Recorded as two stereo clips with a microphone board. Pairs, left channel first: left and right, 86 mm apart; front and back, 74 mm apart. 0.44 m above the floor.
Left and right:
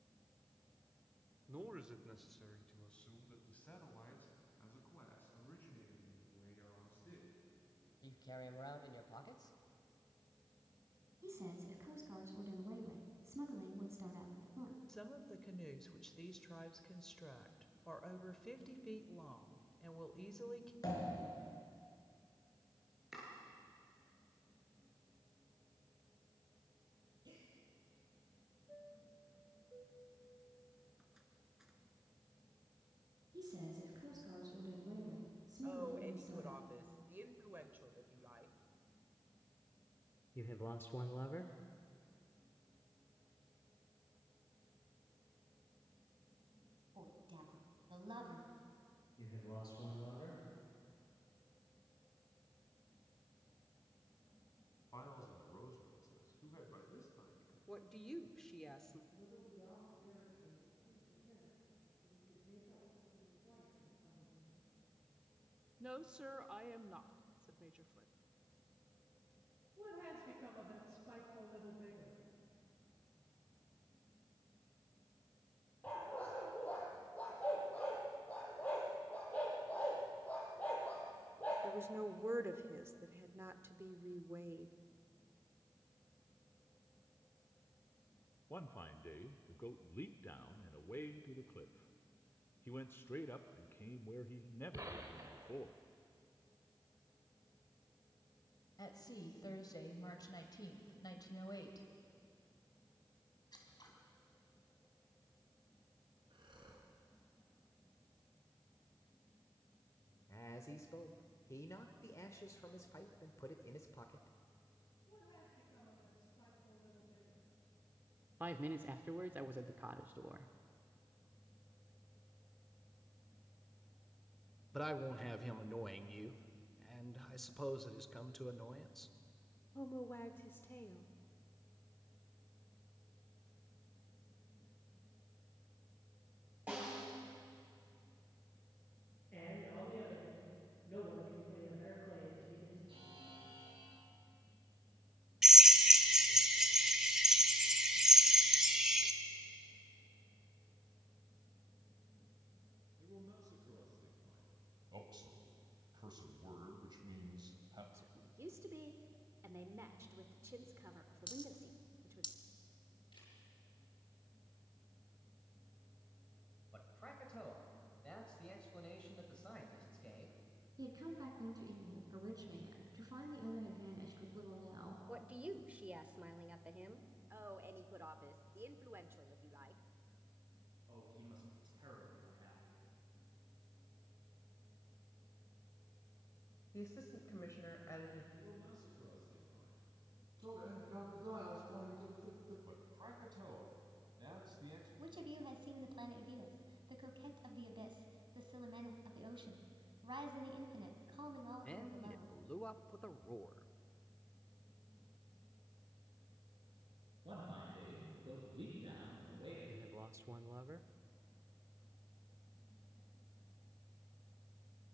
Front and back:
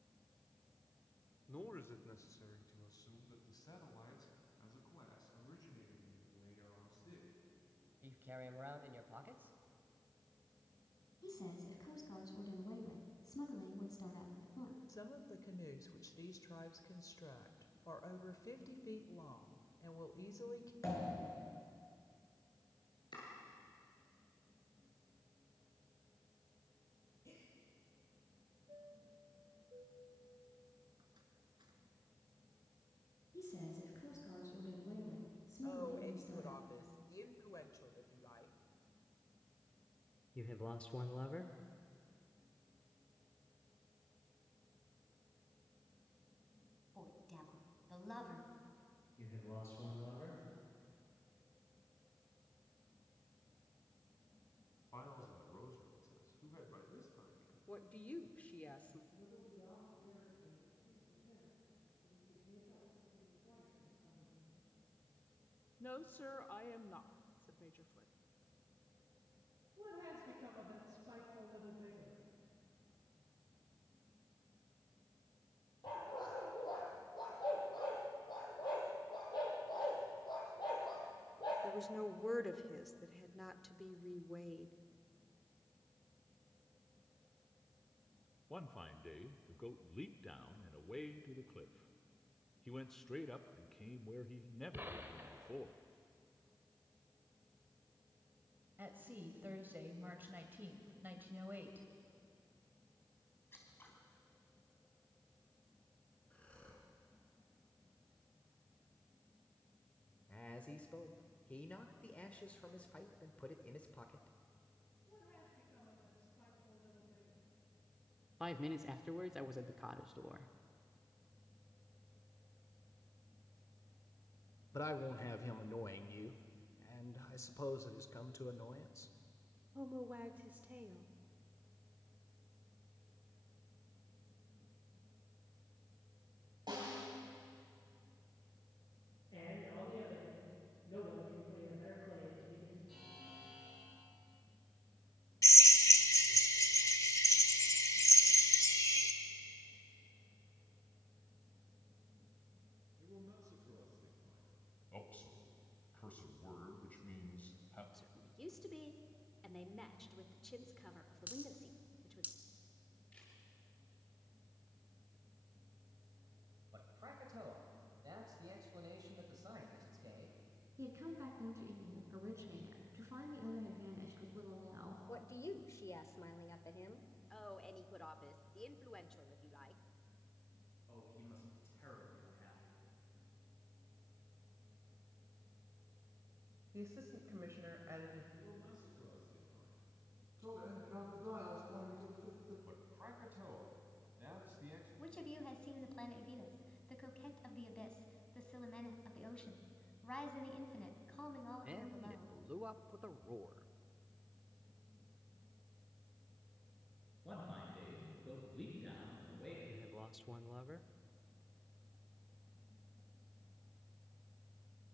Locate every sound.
1.5 s a man speaking: 55° right, 1.2 m; by 7.9 s 25° left, 8 m
8.0 s a man speaking: 120° left, 1.8 m
11.2 s a woman speaking: 30° right, 3.5 m
14.9 s a woman speaking: 10° left, 1.7 m
20.8 s a pop: 45° left, 5.5 m
23.1 s chopping: 5° right, 7.5 m
27.2 s a gasp: 50° right, 6 m
28.7 s a chime: 175° right, 2.5 m
33.3 s a woman speaking: 45° right, 7 m
35.6 s a woman speaking: 25° right, 1.7 m
40.4 s a man speaking: 60° left, 1.1 m
47.0 s a woman speaking: 90° right, 3.5 m
49.2 s a man speaking: 50° left, 10 m
54.9 s a man speaking: 45° left, 3.5 m
57.7 s a woman speaking: 20° left, 1.3 m
59.1 s a woman speaking: 5° left, 7 m
65.8 s a woman speaking: 25° right, 0.8 m
69.8 s a woman speaking: 150° right, 7 m
75.8 s a dog barking: 20° left, 5 m
81.6 s a woman speaking: 90° right, 1.2 m
88.5 s a man speaking: 80° left, 0.9 m
94.7 s a gunshot: 125° right, 1.9 m
98.8 s a woman speaking: 120° left, 2.5 m
103.5 s scissors: 60° left, 3.5 m
106.3 s breathing: 70° right, 4 m
110.3 s a man speaking: 60° left, 1.2 m
115.1 s a woman speaking: 60° left, 8.5 m
118.4 s a man speaking: 105° right, 0.9 m
124.7 s a man speaking: 5° left, 1.0 m
129.8 s a woman speaking: 130° left, 0.9 m
136.7 s a snare drum: 160° right, 8 m
139.3 s a man speaking: 20° left, 8.5 m
142.9 s a buzzer: 90° right, 9.5 m
145.4 s a drill: 5° right, 1.5 m
153.0 s a man speaking: 135° right, 5.5 m
154.9 s a man speaking: 70° right, 2.5 m
157.9 s a woman speaking: 80° right, 1.3 m
161.3 s a dropped coin: 110° left, 1.2 m
163.1 s a camera shutter: 70° left, 7 m
166.7 s a man speaking: 170° left, 2.5 m
170.8 s a woman speaking: 130° right, 4.5 m
175.1 s a woman speaking: 20° right, 1.5 m
177.3 s a woman speaking: 70° right, 1.2 m
180.9 s a man speaking: 55° right, 6.5 m
186.7 s a woman speaking: 140° left, 2 m
188.3 s a man speaking: 45° right, 10 m
190.4 s a woman speaking: 120° right, 4.5 m
192.7 s a man speaking: 115° right, 3.5 m
195.0 s a woman speaking: 75° right, 2.5 m
201.6 s a man speaking: 140° left, 0.7 m
207.2 s a man speaking: 85° right, 6.5 m
209.7 s a man speaking: 95° right, 0.8 m